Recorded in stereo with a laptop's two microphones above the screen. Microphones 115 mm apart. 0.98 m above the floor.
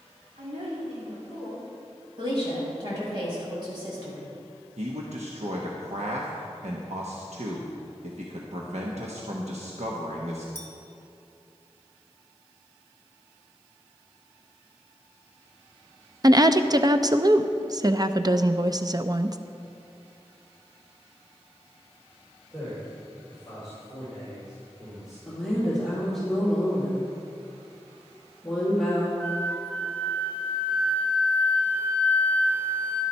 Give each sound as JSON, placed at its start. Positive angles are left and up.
{"t": 0.4, "sound": "a woman speaking", "side_deg": -75, "distance_m": 3.0}
{"t": 2.2, "sound": "a woman speaking", "side_deg": -40, "distance_m": 4.0}
{"t": 4.8, "sound": "a man speaking", "side_deg": -70, "distance_m": 1.1}
{"t": 10.6, "sound": "a clink", "side_deg": 20, "distance_m": 1.2}
{"t": 16.2, "sound": "a woman speaking", "side_deg": -35, "distance_m": 0.5}
{"t": 22.5, "sound": "a man speaking", "side_deg": -5, "distance_m": 2.5}
{"t": 25.2, "sound": "a woman speaking", "side_deg": 5, "distance_m": 2.0}
{"t": 29.2, "sound": "a flute", "side_deg": 15, "distance_m": 0.7}